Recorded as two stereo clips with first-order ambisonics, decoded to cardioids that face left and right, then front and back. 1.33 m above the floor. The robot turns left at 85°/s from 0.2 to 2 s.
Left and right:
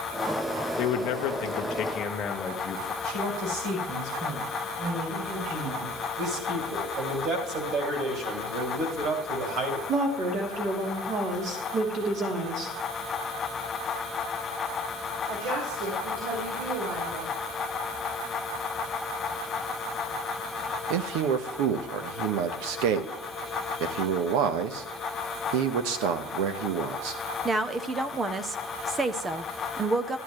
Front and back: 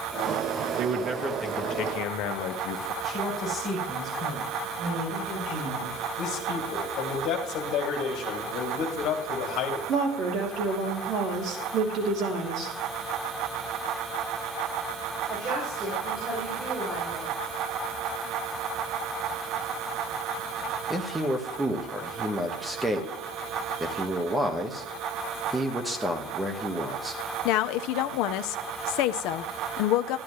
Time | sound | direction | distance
0.8 | a man speaking | 125° left | 1.1 m
3.0 | a woman speaking | 90° right | 5.5 m
4.8 | a woman speaking | 130° right | 5.5 m
6.2 | a man speaking | 35° right | 2.5 m
9.9 | a woman speaking | 135° right | 3.5 m
15.3 | a woman speaking | 120° right | 4 m
20.9 | a man speaking | 100° right | 1.2 m
27.4 | a woman speaking | 15° right | 0.6 m